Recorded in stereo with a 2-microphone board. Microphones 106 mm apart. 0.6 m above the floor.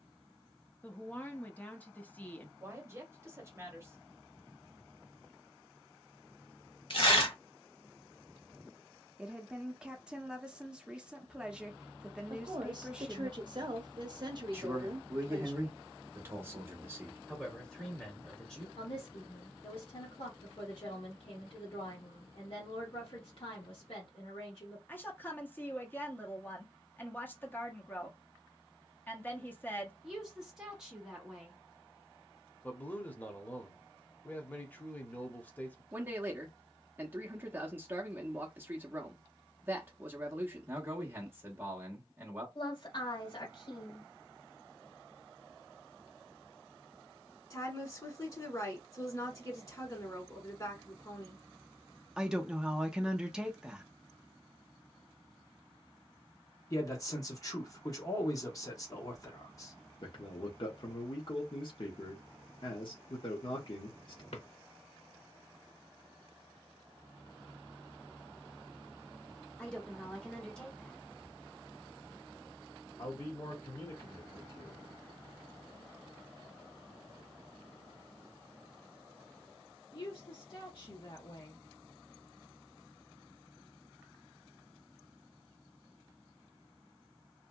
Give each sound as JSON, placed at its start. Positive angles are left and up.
{"t": 0.8, "sound": "a woman speaking", "side_deg": 15, "distance_m": 0.6}
{"t": 2.6, "sound": "a woman speaking", "side_deg": -25, "distance_m": 1.1}
{"t": 6.9, "sound": "tearing paper", "side_deg": 55, "distance_m": 0.7}
{"t": 9.2, "sound": "a woman speaking", "side_deg": -10, "distance_m": 0.7}
{"t": 12.3, "sound": "a woman speaking", "side_deg": -45, "distance_m": 0.9}
{"t": 14.5, "sound": "a man speaking", "side_deg": -20, "distance_m": 1.1}
{"t": 17.3, "sound": "a man speaking", "side_deg": 5, "distance_m": 1.2}
{"t": 18.8, "sound": "a woman speaking", "side_deg": 60, "distance_m": 1.4}
{"t": 24.9, "sound": "a woman speaking", "side_deg": 20, "distance_m": 0.9}
{"t": 30.0, "sound": "a woman speaking", "side_deg": -5, "distance_m": 1.0}
{"t": 32.6, "sound": "a man speaking", "side_deg": 15, "distance_m": 0.9}
{"t": 35.9, "sound": "a man speaking", "side_deg": -20, "distance_m": 0.6}
{"t": 40.7, "sound": "a man speaking", "side_deg": -20, "distance_m": 0.9}
{"t": 42.5, "sound": "a woman speaking", "side_deg": 50, "distance_m": 1.6}
{"t": 47.5, "sound": "a woman speaking", "side_deg": 35, "distance_m": 1.7}
{"t": 52.2, "sound": "a woman speaking", "side_deg": -5, "distance_m": 0.6}
{"t": 56.7, "sound": "a man speaking", "side_deg": 35, "distance_m": 1.2}
{"t": 60.0, "sound": "a man speaking", "side_deg": 50, "distance_m": 0.9}
{"t": 64.3, "sound": "a drawer", "side_deg": 75, "distance_m": 0.5}
{"t": 69.6, "sound": "a woman speaking", "side_deg": 10, "distance_m": 1.3}
{"t": 73.0, "sound": "a man speaking", "side_deg": 35, "distance_m": 1.6}
{"t": 79.9, "sound": "a woman speaking", "side_deg": 50, "distance_m": 0.9}